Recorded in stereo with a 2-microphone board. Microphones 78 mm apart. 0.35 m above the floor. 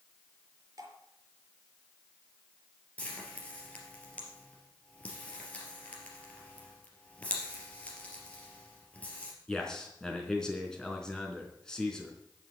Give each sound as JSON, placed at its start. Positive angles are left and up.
{"t": 0.8, "sound": "dripping", "side_deg": -45, "distance_m": 4.0}
{"t": 3.0, "sound": "frying", "side_deg": 20, "distance_m": 3.0}
{"t": 9.5, "sound": "a man speaking", "side_deg": 10, "distance_m": 3.5}